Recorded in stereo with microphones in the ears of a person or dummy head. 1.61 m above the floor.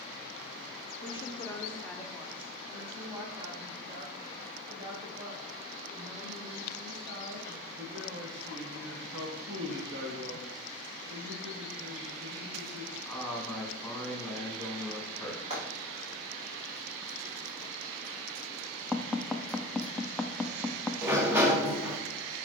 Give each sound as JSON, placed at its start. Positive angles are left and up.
{"t": 1.0, "sound": "a woman speaking", "side_deg": 25, "distance_m": 1.0}
{"t": 7.8, "sound": "a man speaking", "side_deg": -65, "distance_m": 1.6}
{"t": 13.1, "sound": "a man speaking", "side_deg": -5, "distance_m": 2.5}
{"t": 15.5, "sound": "frying", "side_deg": -40, "distance_m": 3.0}
{"t": 18.9, "sound": "tapping", "side_deg": -5, "distance_m": 0.5}
{"t": 21.0, "sound": "a sliding door", "side_deg": -15, "distance_m": 1.1}